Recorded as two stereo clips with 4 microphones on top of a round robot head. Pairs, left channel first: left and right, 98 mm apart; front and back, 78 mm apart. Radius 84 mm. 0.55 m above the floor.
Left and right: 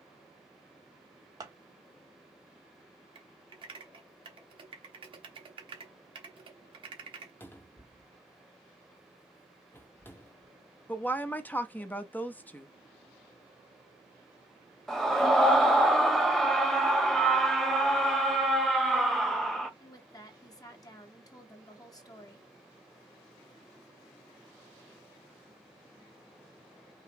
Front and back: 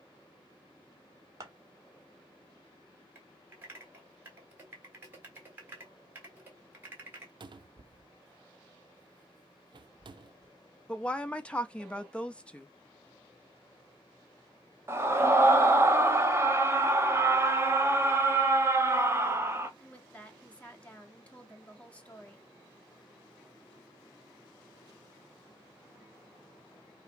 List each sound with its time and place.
1.4 s scissors: 135° right, 1.1 m
3.1 s typing on a keyboard: 115° right, 1.4 m
7.4 s a cupboard door: 165° left, 0.5 m
10.9 s a woman speaking: 50° left, 0.7 m
14.9 s a scream: 175° left, 1.2 m
19.8 s a woman speaking: 65° left, 1.5 m